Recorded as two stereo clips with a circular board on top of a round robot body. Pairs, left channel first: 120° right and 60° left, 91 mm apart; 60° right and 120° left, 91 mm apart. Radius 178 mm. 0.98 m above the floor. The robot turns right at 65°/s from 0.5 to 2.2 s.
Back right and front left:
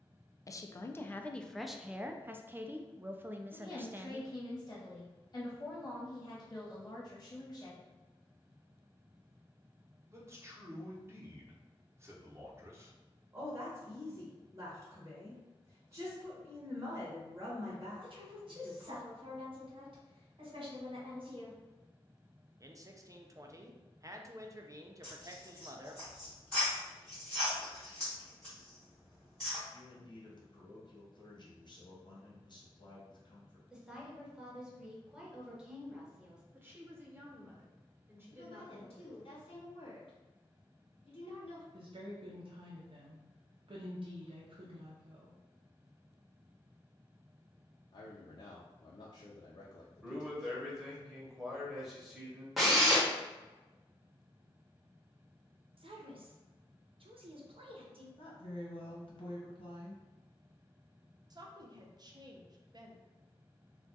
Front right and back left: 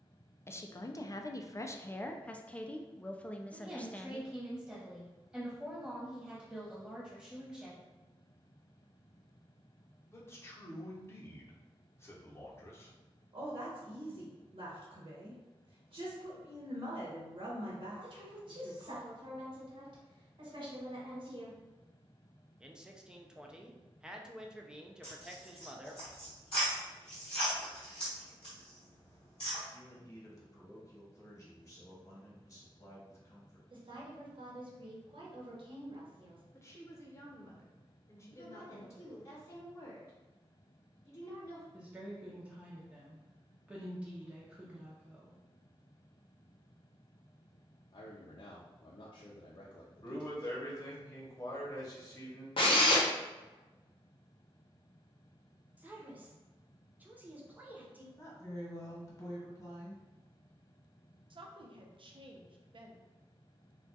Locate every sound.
0.5 s a woman speaking: 105° right, 0.5 m; by 4.4 s 5° left, 0.5 m
3.5 s a woman speaking: 165° right, 1.1 m
10.1 s a man speaking: straight ahead, 0.9 m
13.3 s a woman speaking: 115° left, 1.0 m
17.9 s a woman speaking: 85° left, 1.3 m
22.6 s a man speaking: 45° left, 0.6 m
25.0 s tearing paper: 35° right, 0.7 m
29.7 s a man speaking: 110° right, 1.3 m
33.7 s a woman speaking: 140° left, 1.1 m
36.5 s a woman speaking: 5° right, 1.0 m
38.3 s a woman speaking: 120° right, 1.0 m
41.7 s a woman speaking: 45° left, 0.7 m
47.9 s a man speaking: 90° right, 0.6 m
50.0 s a man speaking: 25° right, 1.0 m
52.6 s a drill: 30° right, 0.7 m
55.8 s a woman speaking: 50° left, 0.8 m
58.2 s a woman speaking: 115° right, 1.3 m
61.3 s a woman speaking: 100° left, 0.7 m